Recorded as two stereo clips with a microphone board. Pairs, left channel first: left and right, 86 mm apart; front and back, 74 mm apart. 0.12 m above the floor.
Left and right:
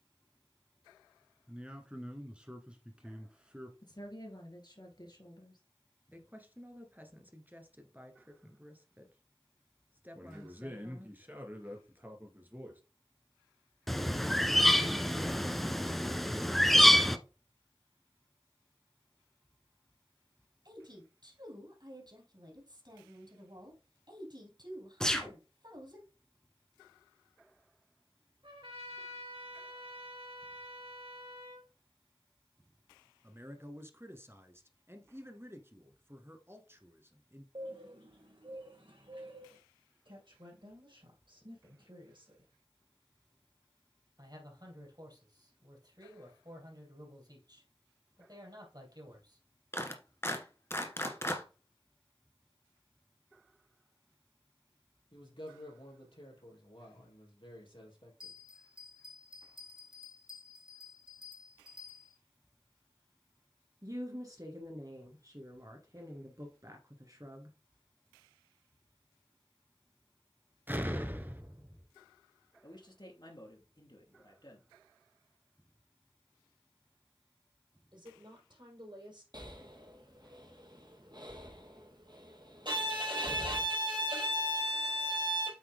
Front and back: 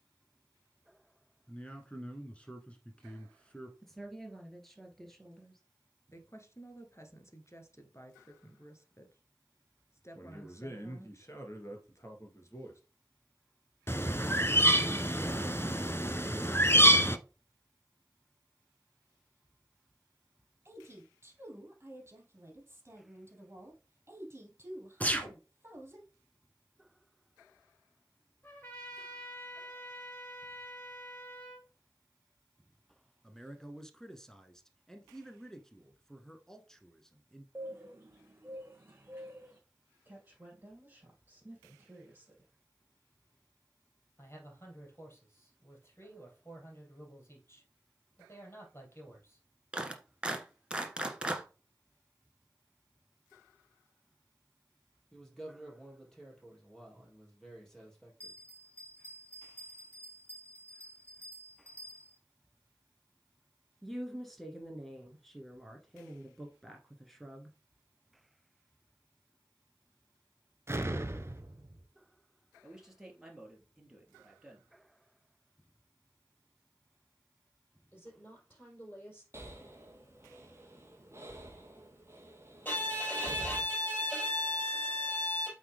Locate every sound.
1.5 s a man speaking: 35° right, 1.3 m
3.8 s a woman speaking: 85° left, 2.5 m
6.1 s a woman speaking: 30° right, 1.4 m
10.2 s a man speaking: 30° right, 2 m
13.9 s a bird: 5° left, 0.6 m
20.6 s a woman speaking: 125° right, 3 m
25.0 s a gunshot: 20° left, 1.3 m
28.4 s a trumpet: 65° right, 4 m
33.2 s a man speaking: 75° right, 1.1 m
37.5 s a bird: 120° right, 1.4 m
40.0 s a woman speaking: 120° right, 3 m
44.2 s a man speaking: 55° right, 3.5 m
49.7 s a clap: 120° left, 1.4 m
55.1 s a man speaking: 85° left, 4 m
58.2 s a bell: 65° right, 2.5 m
63.8 s a woman speaking: 85° right, 1.5 m
70.7 s an explosion: 150° right, 0.8 m
72.6 s a man speaking: 100° left, 3 m
77.9 s a woman speaking: 65° right, 4 m
79.3 s breathing: 125° right, 1.5 m
82.7 s a violin: 65° right, 4.5 m